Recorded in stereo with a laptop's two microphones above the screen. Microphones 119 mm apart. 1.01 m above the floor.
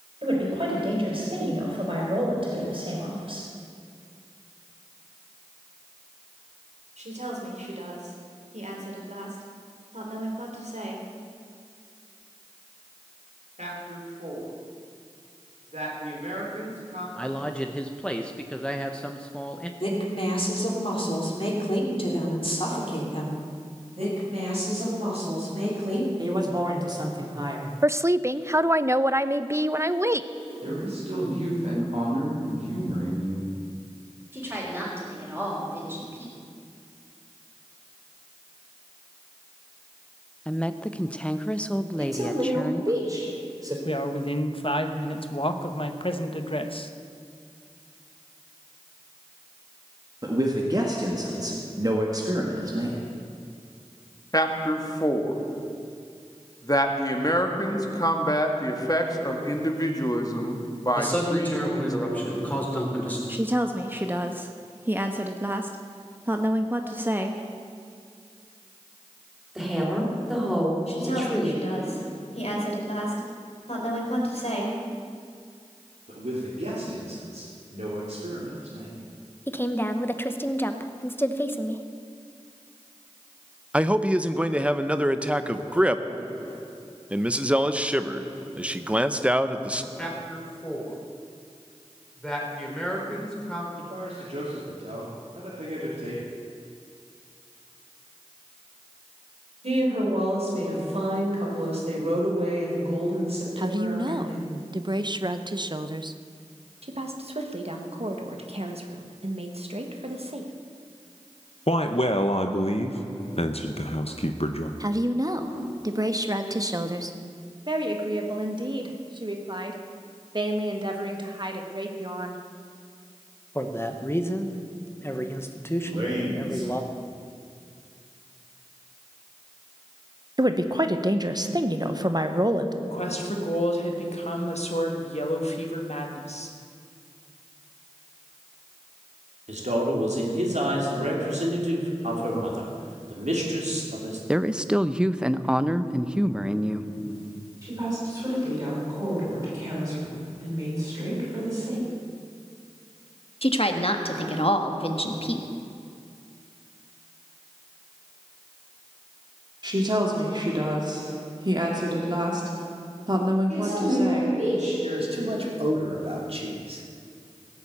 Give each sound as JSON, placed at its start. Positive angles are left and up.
{"t": 0.2, "sound": "a woman speaking", "side_deg": -50, "distance_m": 4.0}
{"t": 7.0, "sound": "a woman speaking", "side_deg": -75, "distance_m": 3.5}
{"t": 13.6, "sound": "a man speaking", "side_deg": -75, "distance_m": 4.0}
{"t": 17.2, "sound": "a man speaking", "side_deg": 10, "distance_m": 0.8}
{"t": 19.8, "sound": "a woman speaking", "side_deg": 50, "distance_m": 3.5}
{"t": 24.0, "sound": "a woman speaking", "side_deg": -60, "distance_m": 6.5}
{"t": 26.2, "sound": "a man speaking", "side_deg": -35, "distance_m": 2.0}
{"t": 27.8, "sound": "a woman speaking", "side_deg": -25, "distance_m": 0.5}
{"t": 30.6, "sound": "a man speaking", "side_deg": -60, "distance_m": 5.0}
{"t": 34.3, "sound": "a woman speaking", "side_deg": -15, "distance_m": 4.0}
{"t": 40.5, "sound": "a woman speaking", "side_deg": 10, "distance_m": 0.5}
{"t": 42.0, "sound": "a man speaking", "side_deg": -30, "distance_m": 4.0}
{"t": 43.9, "sound": "a woman speaking", "side_deg": 50, "distance_m": 0.9}
{"t": 50.2, "sound": "a man speaking", "side_deg": -30, "distance_m": 1.7}
{"t": 54.3, "sound": "a man speaking", "side_deg": 30, "distance_m": 1.8}
{"t": 61.0, "sound": "a man speaking", "side_deg": 15, "distance_m": 4.0}
{"t": 63.3, "sound": "a woman speaking", "side_deg": -15, "distance_m": 0.9}
{"t": 69.5, "sound": "a woman speaking", "side_deg": -5, "distance_m": 3.0}
{"t": 70.9, "sound": "a woman speaking", "side_deg": 60, "distance_m": 4.5}
{"t": 76.1, "sound": "a man speaking", "side_deg": -80, "distance_m": 3.0}
{"t": 79.5, "sound": "a woman speaking", "side_deg": 20, "distance_m": 0.9}
{"t": 83.7, "sound": "a man speaking", "side_deg": -10, "distance_m": 0.5}
{"t": 90.0, "sound": "a man speaking", "side_deg": 5, "distance_m": 4.0}
{"t": 93.8, "sound": "a man speaking", "side_deg": -70, "distance_m": 2.5}
{"t": 99.6, "sound": "a woman speaking", "side_deg": -60, "distance_m": 3.5}
{"t": 103.6, "sound": "a woman speaking", "side_deg": -40, "distance_m": 0.6}
{"t": 106.8, "sound": "a woman speaking", "side_deg": -60, "distance_m": 1.4}
{"t": 111.7, "sound": "a man speaking", "side_deg": 60, "distance_m": 0.7}
{"t": 114.8, "sound": "a woman speaking", "side_deg": -30, "distance_m": 1.2}
{"t": 117.7, "sound": "a woman speaking", "side_deg": -40, "distance_m": 1.3}
{"t": 123.5, "sound": "a man speaking", "side_deg": 20, "distance_m": 1.0}
{"t": 125.8, "sound": "a man speaking", "side_deg": -40, "distance_m": 4.0}
{"t": 130.4, "sound": "a woman speaking", "side_deg": -35, "distance_m": 0.8}
{"t": 132.8, "sound": "a woman speaking", "side_deg": 70, "distance_m": 1.5}
{"t": 139.5, "sound": "a man speaking", "side_deg": -80, "distance_m": 3.0}
{"t": 144.3, "sound": "a man speaking", "side_deg": -10, "distance_m": 0.7}
{"t": 147.6, "sound": "a woman speaking", "side_deg": -35, "distance_m": 6.0}
{"t": 153.4, "sound": "a woman speaking", "side_deg": 55, "distance_m": 1.4}
{"t": 159.6, "sound": "a woman speaking", "side_deg": -35, "distance_m": 1.8}
{"t": 163.5, "sound": "a man speaking", "side_deg": -90, "distance_m": 6.0}
{"t": 164.8, "sound": "a man speaking", "side_deg": -55, "distance_m": 3.0}